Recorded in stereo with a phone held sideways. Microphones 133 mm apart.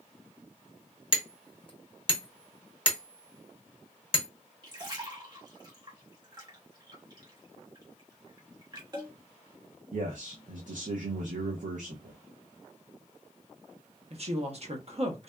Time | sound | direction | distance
1.1 | hammering | 40° left (ahead or behind) | 0.6 m
4.6 | a splash | 30° right (ahead or behind) | 1.2 m
9.9 | a man speaking | 65° right (ahead or behind) | 0.5 m
14.1 | a woman speaking | 50° right (ahead or behind) | 0.7 m